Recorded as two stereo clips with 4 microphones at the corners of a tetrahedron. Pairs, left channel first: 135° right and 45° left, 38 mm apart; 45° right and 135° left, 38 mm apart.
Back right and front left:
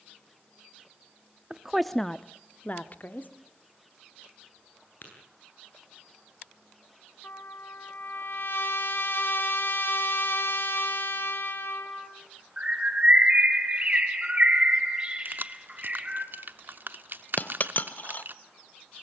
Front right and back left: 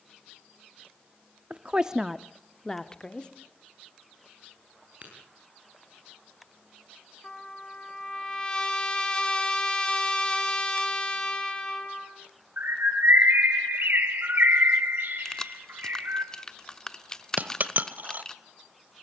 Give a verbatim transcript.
"Of course not," laughed Grace.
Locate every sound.
1.5 s a woman speaking: 110° left, 0.7 m; by 3.3 s 105° right, 1.2 m
5.0 s tapping: 165° right, 8.5 m
7.2 s a trumpet: 110° right, 3 m
12.6 s a bird: 110° left, 2.5 m
15.2 s keys jangling: 25° left, 0.8 m
17.4 s a dropped coin: straight behind, 0.9 m